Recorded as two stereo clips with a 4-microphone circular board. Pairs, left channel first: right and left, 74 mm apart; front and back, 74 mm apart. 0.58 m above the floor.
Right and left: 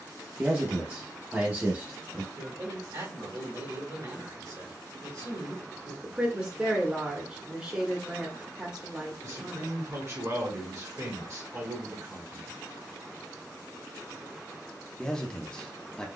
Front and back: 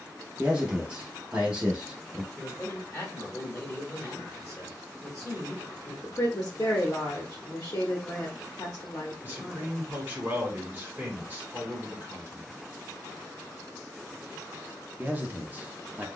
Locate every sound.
0.4 s a man speaking: 125° left, 0.7 m
2.3 s a man speaking: 70° left, 1.7 m
6.0 s a woman speaking: 25° left, 0.9 m
9.2 s a man speaking: 120° left, 1.5 m
15.0 s a man speaking: 155° right, 0.8 m